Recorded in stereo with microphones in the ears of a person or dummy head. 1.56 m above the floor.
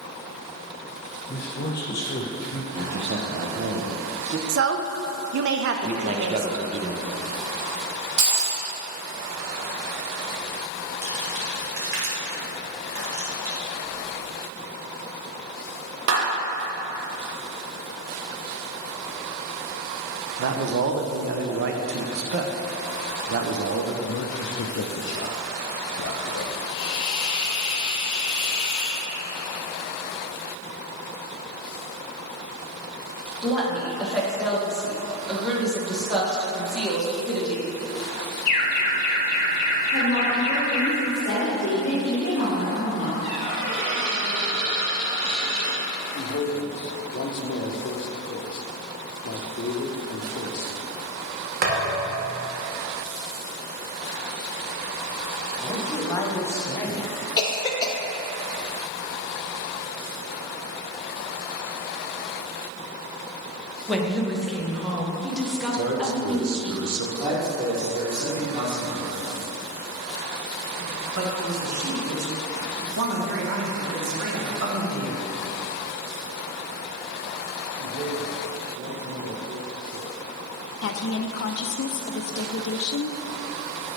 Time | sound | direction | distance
1.3 | a man speaking | 45° left (ahead or behind) | 0.8 m
2.7 | a man speaking | 55° right (ahead or behind) | 0.8 m
4.5 | a woman speaking | 70° right (ahead or behind) | 0.6 m
5.8 | a man speaking | 35° right (ahead or behind) | 0.5 m
8.2 | breaking glass | 25° right (ahead or behind) | 2 m
11.0 | crumpling | 45° right (ahead or behind) | 1.7 m
16.1 | a clap | 60° right (ahead or behind) | 1.1 m
20.4 | a man speaking | 55° right (ahead or behind) | 0.5 m
24.0 | a man speaking | 75° left (ahead or behind) | 0.5 m
26.7 | a hiss | 35° left (ahead or behind) | 0.6 m
33.4 | a woman speaking | centre (ahead or behind) | 1.9 m
38.5 | an alarm | 55° left (ahead or behind) | 1.3 m
39.9 | a woman speaking | 50° left (ahead or behind) | 1.6 m
43.2 | a squeak | 45° right (ahead or behind) | 1.1 m
46.1 | a man speaking | 60° left (ahead or behind) | 0.8 m
51.6 | a thud | 50° right (ahead or behind) | 1.2 m
55.6 | a man speaking | 10° left (ahead or behind) | 1.1 m
57.4 | a cough | 30° left (ahead or behind) | 0.9 m
63.9 | a woman speaking | 10° left (ahead or behind) | 1.1 m
65.7 | a man speaking | 75° right (ahead or behind) | 1.2 m
67.2 | a man speaking | 35° right (ahead or behind) | 2.5 m
70.8 | a man speaking | 75° right (ahead or behind) | 1.5 m
77.8 | a man speaking | 55° right (ahead or behind) | 1.1 m
80.8 | a woman speaking | 70° left (ahead or behind) | 0.5 m